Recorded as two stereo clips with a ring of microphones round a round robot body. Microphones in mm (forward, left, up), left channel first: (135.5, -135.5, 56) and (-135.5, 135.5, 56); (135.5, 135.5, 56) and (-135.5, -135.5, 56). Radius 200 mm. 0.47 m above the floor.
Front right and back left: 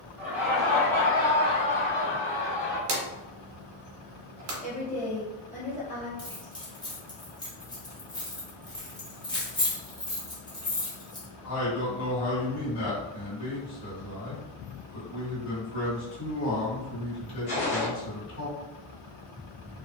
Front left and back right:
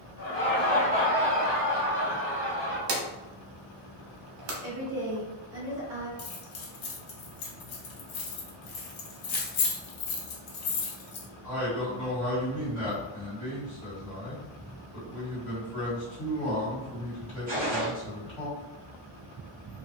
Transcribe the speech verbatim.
Every day, under the eye. I don't know how you mean that, Andy, says I, but we have been friends too long for me to take a chance at a talk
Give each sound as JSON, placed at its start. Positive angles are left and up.
{"t": 0.2, "sound": "laughter", "azimuth_deg": 55, "distance_m": 1.2}
{"t": 2.9, "sound": "a drawer", "azimuth_deg": -170, "distance_m": 0.7}
{"t": 4.6, "sound": "a woman speaking", "azimuth_deg": -90, "distance_m": 1.2}
{"t": 6.2, "sound": "keys jangling", "azimuth_deg": 30, "distance_m": 0.7}
{"t": 11.4, "sound": "a man speaking", "azimuth_deg": -50, "distance_m": 1.7}
{"t": 17.5, "sound": "a gunshot", "azimuth_deg": -85, "distance_m": 1.3}